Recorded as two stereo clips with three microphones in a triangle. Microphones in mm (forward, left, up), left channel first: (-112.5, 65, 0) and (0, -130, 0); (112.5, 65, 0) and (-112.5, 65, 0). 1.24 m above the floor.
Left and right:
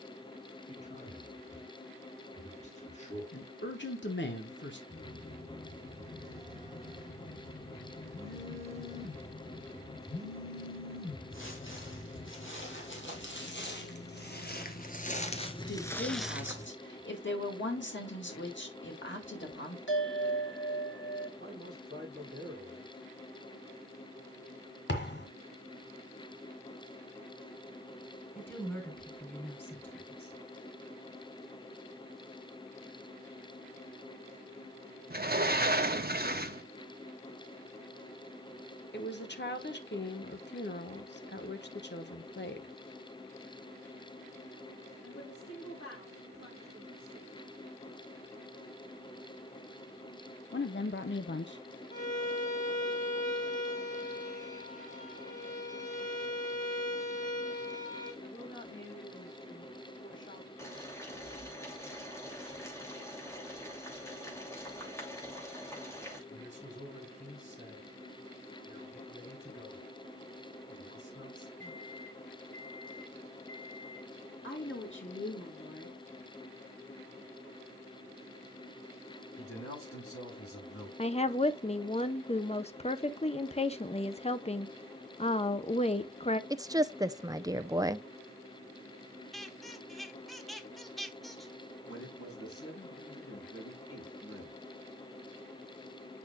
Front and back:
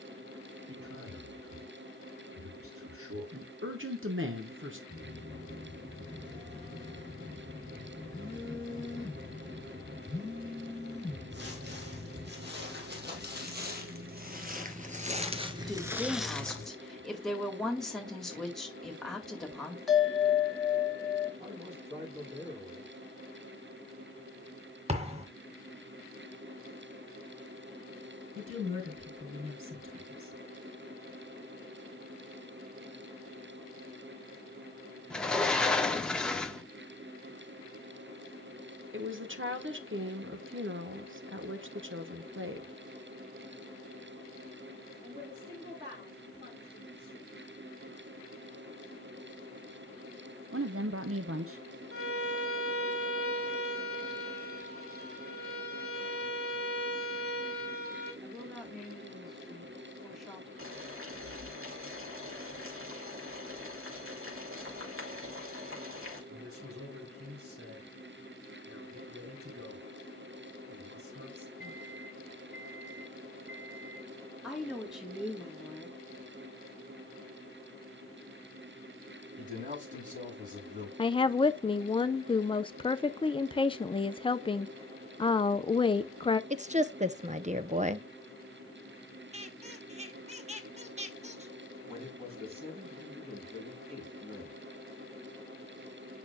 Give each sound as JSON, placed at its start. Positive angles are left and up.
{"t": 0.7, "sound": "a man speaking", "azimuth_deg": 180, "distance_m": 4.0}
{"t": 3.3, "sound": "a man speaking", "azimuth_deg": 155, "distance_m": 1.2}
{"t": 4.9, "sound": "a phone buzzing", "azimuth_deg": 75, "distance_m": 4.5}
{"t": 11.3, "sound": "footsteps", "azimuth_deg": 145, "distance_m": 4.0}
{"t": 15.7, "sound": "a woman speaking", "azimuth_deg": 90, "distance_m": 2.0}
{"t": 19.9, "sound": "a bell", "azimuth_deg": 90, "distance_m": 1.8}
{"t": 21.4, "sound": "a man speaking", "azimuth_deg": 115, "distance_m": 7.0}
{"t": 24.9, "sound": "a thud", "azimuth_deg": 130, "distance_m": 1.6}
{"t": 28.4, "sound": "a woman speaking", "azimuth_deg": -160, "distance_m": 4.0}
{"t": 35.1, "sound": "a sliding door", "azimuth_deg": -85, "distance_m": 0.9}
{"t": 38.9, "sound": "a woman speaking", "azimuth_deg": 155, "distance_m": 1.2}
{"t": 45.0, "sound": "a woman speaking", "azimuth_deg": 110, "distance_m": 6.5}
{"t": 50.5, "sound": "a woman speaking", "azimuth_deg": 160, "distance_m": 0.5}
{"t": 51.9, "sound": "a violin", "azimuth_deg": 175, "distance_m": 2.0}
{"t": 58.2, "sound": "a woman speaking", "azimuth_deg": 90, "distance_m": 3.0}
{"t": 60.6, "sound": "boiling", "azimuth_deg": -160, "distance_m": 2.5}
{"t": 66.3, "sound": "a man speaking", "azimuth_deg": 170, "distance_m": 3.5}
{"t": 71.6, "sound": "a microwave", "azimuth_deg": 85, "distance_m": 5.5}
{"t": 74.4, "sound": "a woman speaking", "azimuth_deg": 90, "distance_m": 2.0}
{"t": 79.4, "sound": "a man speaking", "azimuth_deg": 125, "distance_m": 6.5}
{"t": 81.0, "sound": "a woman speaking", "azimuth_deg": 65, "distance_m": 0.6}
{"t": 86.5, "sound": "a woman speaking", "azimuth_deg": -135, "distance_m": 0.6}
{"t": 89.3, "sound": "a squeak", "azimuth_deg": -150, "distance_m": 0.9}
{"t": 91.9, "sound": "a man speaking", "azimuth_deg": 115, "distance_m": 6.5}